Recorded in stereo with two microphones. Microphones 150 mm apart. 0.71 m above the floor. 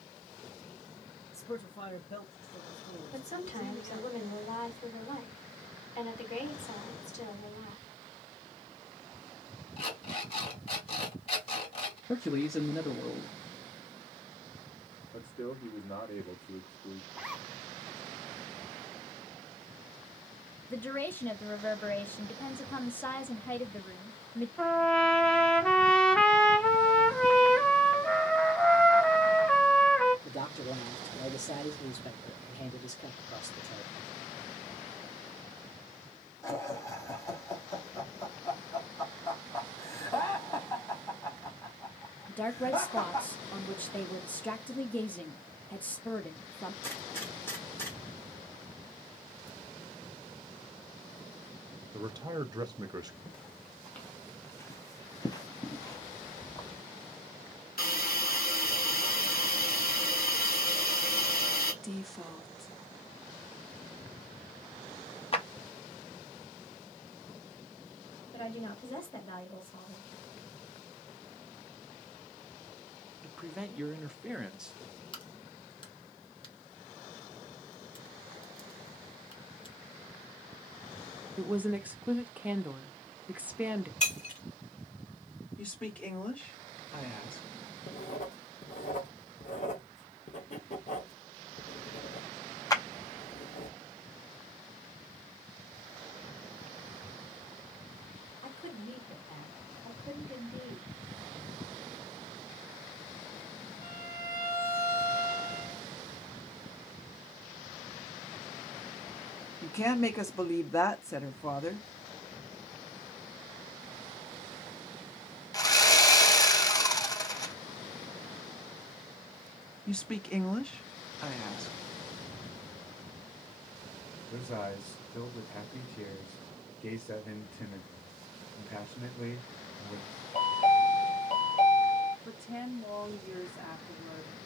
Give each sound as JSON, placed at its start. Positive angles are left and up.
{"t": 1.3, "sound": "a man speaking", "side_deg": 20, "distance_m": 0.6}
{"t": 3.1, "sound": "a woman speaking", "side_deg": 50, "distance_m": 2.0}
{"t": 9.8, "sound": "an alarm clock", "side_deg": 40, "distance_m": 1.7}
{"t": 12.1, "sound": "a man speaking", "side_deg": 20, "distance_m": 0.8}
{"t": 15.1, "sound": "a man speaking", "side_deg": 35, "distance_m": 1.2}
{"t": 17.1, "sound": "a zipper", "side_deg": -5, "distance_m": 0.8}
{"t": 20.7, "sound": "a woman speaking", "side_deg": 15, "distance_m": 0.7}
{"t": 24.6, "sound": "a trumpet", "side_deg": 5, "distance_m": 0.6}
{"t": 30.2, "sound": "a man speaking", "side_deg": 50, "distance_m": 1.7}
{"t": 36.4, "sound": "laughter", "side_deg": 20, "distance_m": 1.6}
{"t": 42.3, "sound": "a woman speaking", "side_deg": 10, "distance_m": 0.9}
{"t": 46.8, "sound": "a gunshot", "side_deg": 15, "distance_m": 1.5}
{"t": 51.9, "sound": "a man speaking", "side_deg": -25, "distance_m": 0.6}
{"t": 53.2, "sound": "footsteps", "side_deg": 5, "distance_m": 1.4}
{"t": 57.8, "sound": "a hiss", "side_deg": 85, "distance_m": 1.1}
{"t": 61.8, "sound": "a woman speaking", "side_deg": 0, "distance_m": 0.7}
{"t": 65.3, "sound": "a clap", "side_deg": 40, "distance_m": 0.6}
{"t": 68.3, "sound": "a woman speaking", "side_deg": 30, "distance_m": 1.4}
{"t": 73.2, "sound": "a man speaking", "side_deg": -5, "distance_m": 0.5}
{"t": 75.1, "sound": "a crack", "side_deg": 35, "distance_m": 1.0}
{"t": 81.4, "sound": "a woman speaking", "side_deg": -10, "distance_m": 0.6}
{"t": 84.0, "sound": "breaking glass", "side_deg": 55, "distance_m": 1.5}
{"t": 85.6, "sound": "a woman speaking", "side_deg": 10, "distance_m": 1.4}
{"t": 87.9, "sound": "writing", "side_deg": 55, "distance_m": 0.8}
{"t": 92.7, "sound": "a clap", "side_deg": 25, "distance_m": 0.7}
{"t": 98.4, "sound": "a woman speaking", "side_deg": 50, "distance_m": 2.0}
{"t": 103.8, "sound": "a violin", "side_deg": 80, "distance_m": 1.4}
{"t": 109.6, "sound": "a woman speaking", "side_deg": 20, "distance_m": 0.7}
{"t": 115.5, "sound": "sawing", "side_deg": 25, "distance_m": 0.5}
{"t": 119.9, "sound": "a woman speaking", "side_deg": 5, "distance_m": 0.5}
{"t": 124.3, "sound": "a man speaking", "side_deg": 20, "distance_m": 1.1}
{"t": 130.3, "sound": "a chime", "side_deg": 55, "distance_m": 1.4}
{"t": 132.2, "sound": "a woman speaking", "side_deg": 15, "distance_m": 1.2}